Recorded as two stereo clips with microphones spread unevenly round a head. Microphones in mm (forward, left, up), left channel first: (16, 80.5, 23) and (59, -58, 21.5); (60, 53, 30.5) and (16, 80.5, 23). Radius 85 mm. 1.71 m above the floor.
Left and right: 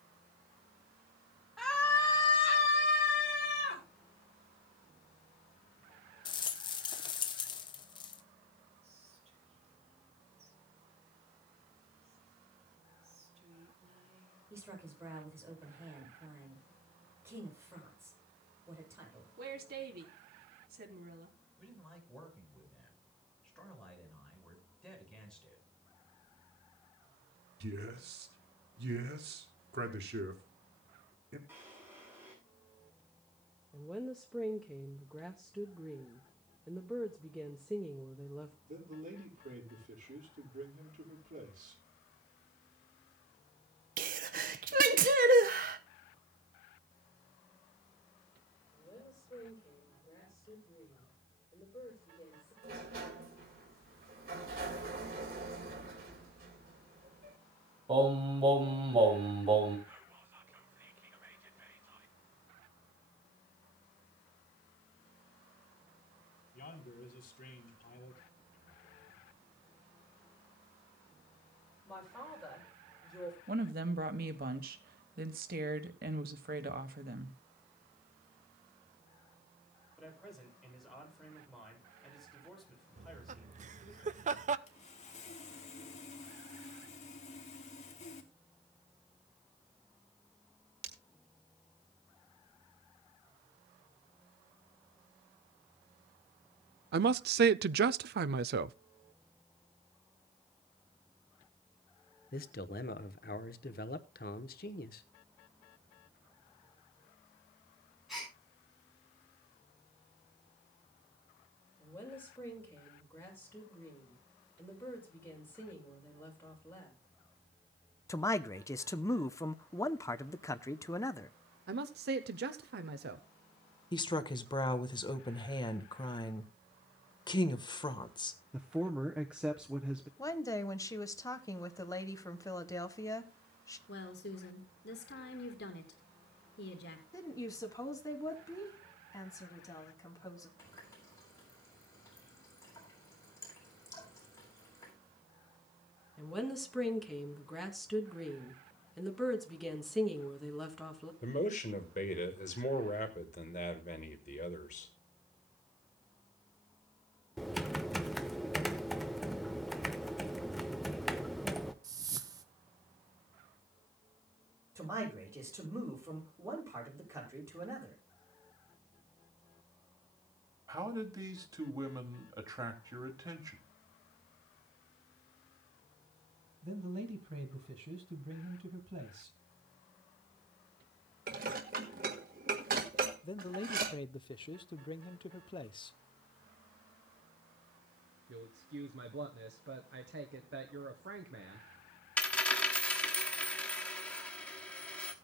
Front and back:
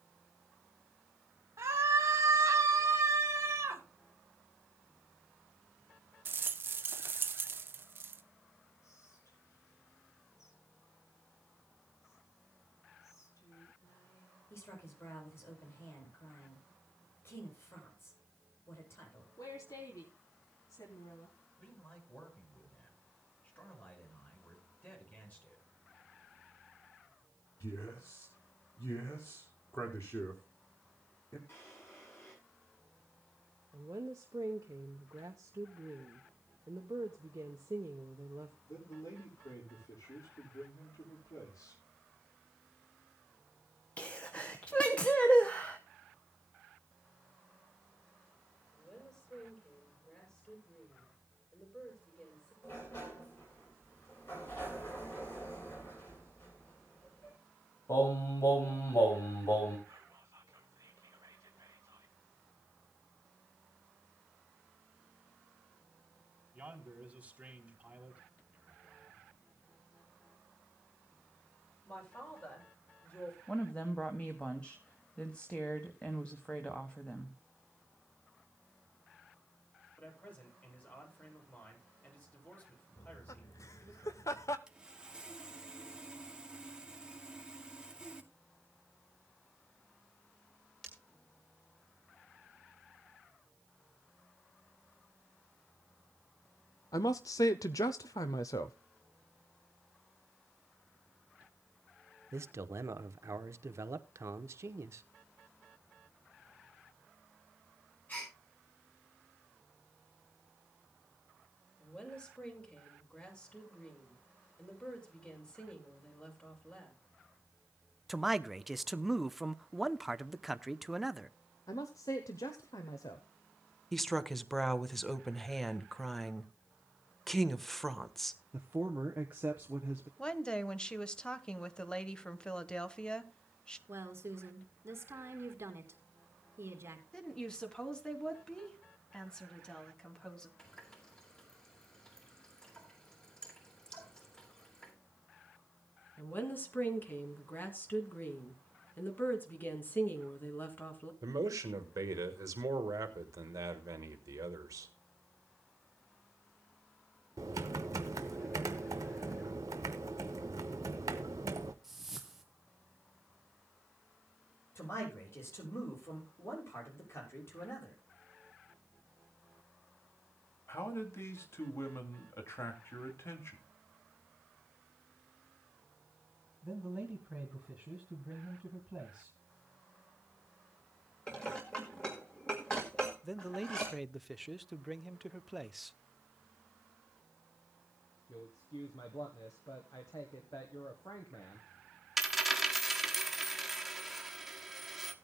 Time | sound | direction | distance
1.6 | a scream | 160° right | 1.2 m
6.2 | a rattle | 140° left | 0.7 m
8.8 | whispering | 30° right | 4 m
14.5 | a woman speaking | straight ahead | 7.5 m
19.4 | a woman speaking | 60° right | 3 m
21.6 | a man speaking | 20° left | 6 m
27.6 | a man speaking | 100° right | 2.5 m
31.5 | a drawer | 5° left | 8 m
33.7 | a woman speaking | 160° right | 0.8 m
38.6 | a man speaking | 40° right | 6 m
44.0 | a sneeze | 105° right | 0.9 m
48.7 | a woman speaking | 40° left | 6.5 m
52.6 | a sliding door | 85° right | 2.5 m
57.9 | singing | 20° right | 4 m
59.9 | whispering | 150° right | 0.8 m
66.5 | a man speaking | 85° left | 3.5 m
71.9 | a man speaking | 20° left | 8.5 m
73.5 | a woman speaking | 115° right | 1.3 m
80.0 | a man speaking | 20° left | 8 m
83.0 | laughter | 40° right | 0.9 m
84.7 | sawing | 70° left | 2 m
90.8 | breaking glass | 105° right | 1.8 m
96.9 | a man speaking | 65° right | 0.5 m
102.3 | a man speaking | 125° left | 0.9 m
108.1 | a gasp | 15° left | 8 m
111.8 | a woman speaking | 30° left | 6.5 m
118.1 | a man speaking | 50° left | 0.7 m
121.7 | a man speaking | 70° right | 0.8 m
123.9 | a woman speaking | 50° left | 1.3 m
128.5 | a man speaking | 155° right | 0.6 m
130.2 | a woman speaking | 40° left | 1.4 m
133.9 | a woman speaking | 115° left | 3 m
137.1 | a woman speaking | 40° left | 3 m
140.6 | a running tap | 35° left | 6.5 m
146.2 | a woman speaking | 20° left | 3 m
151.2 | a man speaking | 155° left | 1.5 m
157.4 | typing on a keyboard | 165° right | 0.5 m
161.8 | a whoosh | 115° right | 0.5 m
164.8 | a man speaking | straight ahead | 6.5 m
170.7 | a man speaking | 10° right | 2.5 m
176.6 | a man speaking | 130° right | 1.8 m
181.3 | dishes clattering | 110° right | 1.5 m
183.2 | a man speaking | 55° left | 0.7 m
188.3 | a man speaking | 85° right | 1.1 m
192.2 | a dropped coin | 45° left | 1.2 m